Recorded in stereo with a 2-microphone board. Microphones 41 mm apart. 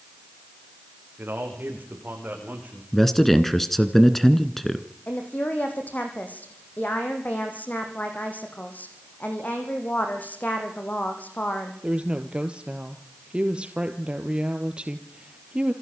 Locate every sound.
1.2 s a man speaking: 50° right (ahead or behind), 7.5 m; by 2.8 s 40° right (ahead or behind), 7.5 m
2.9 s a man speaking: 5° left (ahead or behind), 1.6 m
5.1 s a woman speaking: 45° left (ahead or behind), 5.5 m
11.8 s a woman speaking: 30° right (ahead or behind), 2.5 m